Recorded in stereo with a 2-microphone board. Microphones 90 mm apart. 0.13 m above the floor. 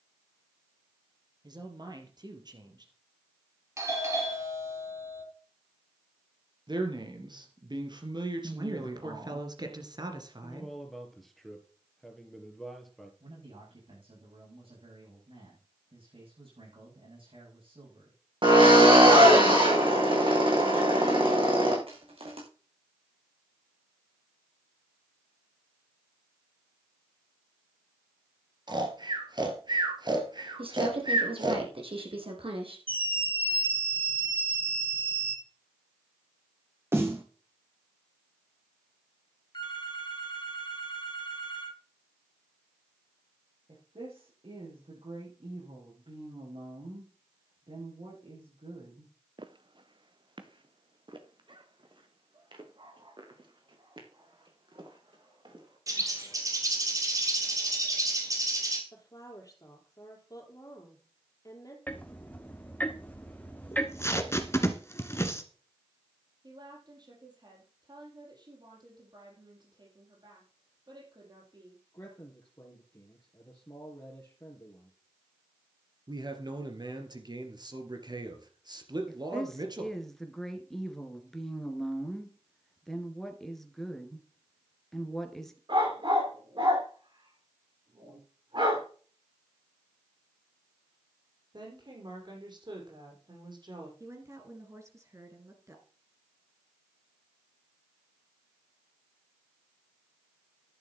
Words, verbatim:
His own mind, too, changed. Their names, being familiar to When did nearly the poor all, fellows get I dissatisfied? know all about this trip, having been advised by... One of the occupants of the room was a very old man. His face was wrinkled and his hair was silvered. He strove to think it was right that she should be so punished. If this is the great evil of being alone, then what is good? The flower stalks are a foot long and meant... He laughed and shook his head, telling her that she wanted to bribe him into taking her back, but it could not be. Griffins explained to Phoenix, are the small, reddish, friendly ones. We have known a man to gain the sobriquet of Split Log this Mitchell. This is the great evil of being alone, then what is good, and what is... Then King Mark understood that, and was jealous. He went out when the horse was heard and looked up.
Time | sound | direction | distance
1.4 | a man speaking | 45° right (ahead or behind) | 3 m
3.8 | a doorbell | 30° right (ahead or behind) | 4.5 m
6.7 | a man speaking | 50° right (ahead or behind) | 3 m
8.4 | a woman speaking | 45° right (ahead or behind) | 2 m
10.4 | a man speaking | centre (ahead or behind) | 3 m
13.2 | a man speaking | 75° right (ahead or behind) | 8 m
18.4 | a drill | 60° right (ahead or behind) | 5 m
21.9 | crushing | 80° right | 4 m
28.7 | snoring | 50° right (ahead or behind) | 2.5 m
30.6 | a woman speaking | 75° right (ahead or behind) | 4.5 m
32.9 | a scream | 75° right (ahead or behind) | 7 m
36.9 | a snare drum | 25° right (ahead or behind) | 1.6 m
39.5 | a phone ringing | 50° left (ahead or behind) | 2.0 m
43.7 | a woman speaking | 75° right (ahead or behind) | 7 m
49.4 | footsteps | 55° right (ahead or behind) | 0.9 m
55.9 | a bird | 40° right (ahead or behind) | 2.5 m
58.9 | a woman speaking | 40° left (ahead or behind) | 4 m
61.9 | ticking | 20° left (ahead or behind) | 1.3 m
63.7 | tape being pulled | 30° left (ahead or behind) | 1.5 m
66.4 | a woman speaking | 50° right (ahead or behind) | 5 m
71.9 | a man speaking | 25° left (ahead or behind) | 3 m
76.1 | a man speaking | 50° right (ahead or behind) | 2.5 m
79.1 | a woman speaking | centre (ahead or behind) | 2 m
85.7 | a dog barking | 55° right (ahead or behind) | 6 m
91.5 | a woman speaking | 50° right (ahead or behind) | 5 m
94.0 | a woman speaking | 35° right (ahead or behind) | 2 m